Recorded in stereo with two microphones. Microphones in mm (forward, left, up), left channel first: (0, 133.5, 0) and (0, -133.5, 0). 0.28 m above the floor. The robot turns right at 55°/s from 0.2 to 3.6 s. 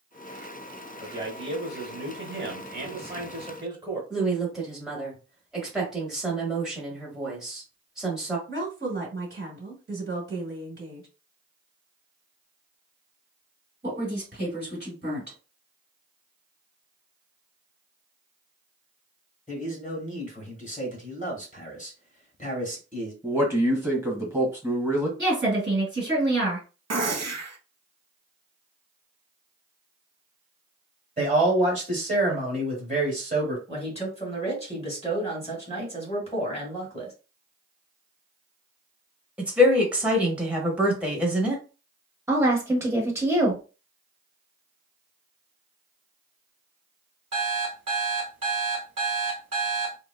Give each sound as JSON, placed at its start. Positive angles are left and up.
{"t": 1.0, "sound": "a man speaking", "azimuth_deg": -165, "distance_m": 1.3}
{"t": 4.1, "sound": "a woman speaking", "side_deg": 0, "distance_m": 1.2}
{"t": 8.5, "sound": "a woman speaking", "side_deg": -40, "distance_m": 1.9}
{"t": 13.8, "sound": "a woman speaking", "side_deg": -35, "distance_m": 1.7}
{"t": 19.5, "sound": "a man speaking", "side_deg": 30, "distance_m": 1.1}
{"t": 23.2, "sound": "a man speaking", "side_deg": -10, "distance_m": 1.4}
{"t": 25.2, "sound": "a woman speaking", "side_deg": -40, "distance_m": 2.0}
{"t": 26.9, "sound": "a gunshot", "side_deg": -75, "distance_m": 0.6}
{"t": 31.2, "sound": "a man speaking", "side_deg": -30, "distance_m": 1.7}
{"t": 33.7, "sound": "a man speaking", "side_deg": 20, "distance_m": 1.3}
{"t": 39.4, "sound": "a woman speaking", "side_deg": -5, "distance_m": 0.9}
{"t": 42.3, "sound": "a woman speaking", "side_deg": -10, "distance_m": 0.9}
{"t": 47.3, "sound": "an alarm clock", "side_deg": -70, "distance_m": 1.0}